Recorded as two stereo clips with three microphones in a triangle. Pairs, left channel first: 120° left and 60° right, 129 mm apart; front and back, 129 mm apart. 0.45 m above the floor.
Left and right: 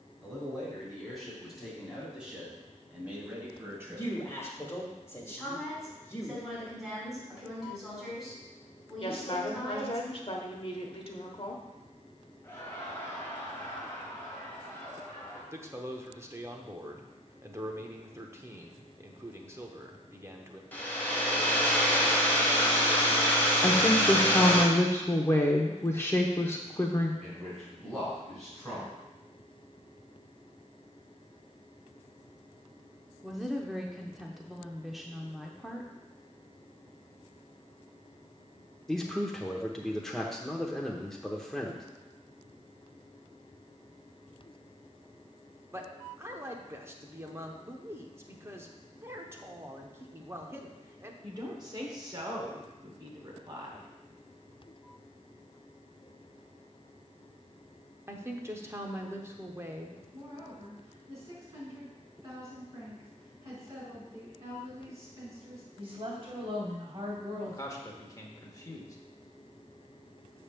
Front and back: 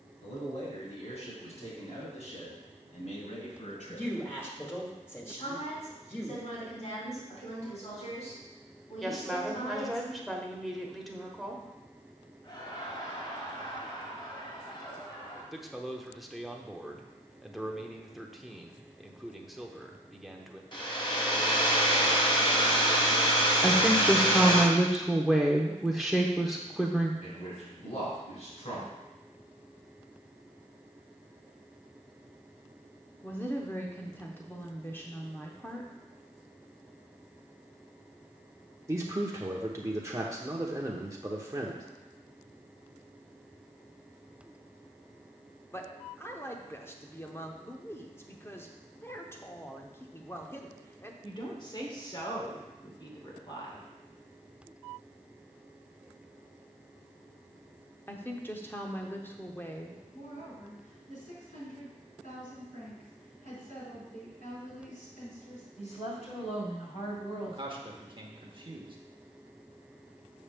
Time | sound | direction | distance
0.2 | a man speaking | 35° left | 3.5 m
4.0 | a man speaking | 60° left | 1.4 m
5.4 | a woman speaking | 30° left | 3.5 m
9.0 | a woman speaking | 90° left | 1.2 m
12.4 | laughter | 50° left | 2.0 m
15.5 | a man speaking | 90° right | 0.8 m
20.7 | a hair dryer | 45° left | 1.7 m
23.6 | a woman speaking | 90° left | 0.7 m
27.2 | a man speaking | 35° left | 3.5 m
33.2 | a woman speaking | 25° left | 0.7 m
38.9 | a man speaking | 155° right | 0.8 m
45.7 | a man speaking | 30° right | 0.7 m
51.2 | a woman speaking | 25° right | 1.5 m
58.1 | a woman speaking | 40° right | 0.8 m
60.1 | a woman speaking | 5° left | 4 m
65.8 | a woman speaking | 15° right | 2.5 m
67.4 | a man speaking | 165° left | 1.0 m